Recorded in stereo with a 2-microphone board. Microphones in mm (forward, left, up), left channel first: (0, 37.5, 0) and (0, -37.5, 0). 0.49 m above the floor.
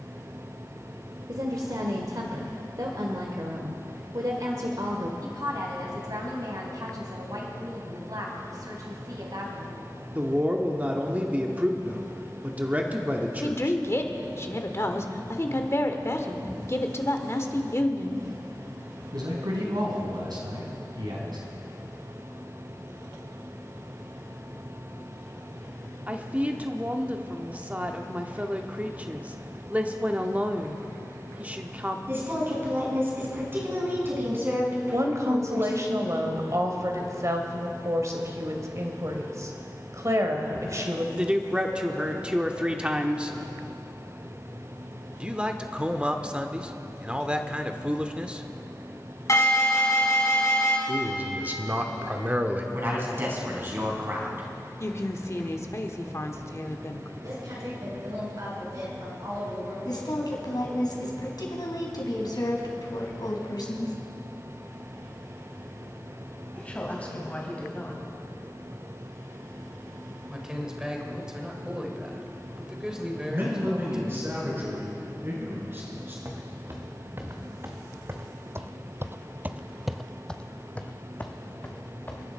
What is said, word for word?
His understanding temper, though unlike her own, would have answered all hope. He caught at it as a drowning man catches at a white gleam in the black of the surging sea about him. The war will not only be approved of, but directed by the church. We drink it. She never does. I think I'd bear it better than give it to that nasty union. Was I pretty awful last night? He asked. I feared to wander from the sight of my fellow creatures, lest when alone he should come. This delicate politeness is particularly to be observed. One consolation alone offered itself in the course of Hewitt's inquiries. Clara, if she would... The Duke wrote to her two or three times. Do you like to comb up Sundays and all that kind of foolishness? Foolishness, not primarily. We're not as desperate as your crowd. You can see in his face he finds it here biblical. This country has been built up with it from all over the world. This delicate politeness is particularly to be observed toward old persons. I shall ask him why he did not. My tenants' bagwoods are not wholly bad, but the grizzly bear... Men living in savagery, ignorance.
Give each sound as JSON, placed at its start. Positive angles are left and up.
{"t": 1.3, "sound": "a woman speaking", "side_deg": -60, "distance_m": 1.4}
{"t": 5.2, "sound": "a woman speaking", "side_deg": -60, "distance_m": 3.0}
{"t": 10.2, "sound": "a man speaking", "side_deg": -20, "distance_m": 1.1}
{"t": 13.4, "sound": "a woman speaking", "side_deg": 40, "distance_m": 1.2}
{"t": 19.1, "sound": "a man speaking", "side_deg": -80, "distance_m": 3.5}
{"t": 26.1, "sound": "a woman speaking", "side_deg": -20, "distance_m": 0.9}
{"t": 32.1, "sound": "a woman speaking", "side_deg": -30, "distance_m": 4.5}
{"t": 34.9, "sound": "a woman speaking", "side_deg": -45, "distance_m": 1.9}
{"t": 41.2, "sound": "a man speaking", "side_deg": -15, "distance_m": 1.0}
{"t": 45.2, "sound": "a man speaking", "side_deg": -15, "distance_m": 0.9}
{"t": 49.3, "sound": "an alarm", "side_deg": 45, "distance_m": 4.0}
{"t": 50.9, "sound": "a man speaking", "side_deg": -25, "distance_m": 1.0}
{"t": 52.7, "sound": "a man speaking", "side_deg": -35, "distance_m": 4.0}
{"t": 54.8, "sound": "a woman speaking", "side_deg": 40, "distance_m": 1.1}
{"t": 57.2, "sound": "a woman speaking", "side_deg": -60, "distance_m": 6.0}
{"t": 59.9, "sound": "a woman speaking", "side_deg": 70, "distance_m": 3.0}
{"t": 66.5, "sound": "a woman speaking", "side_deg": 20, "distance_m": 3.5}
{"t": 70.3, "sound": "a man speaking", "side_deg": -10, "distance_m": 2.0}
{"t": 73.3, "sound": "a man speaking", "side_deg": -30, "distance_m": 6.5}
{"t": 76.2, "sound": "footsteps", "side_deg": -35, "distance_m": 3.0}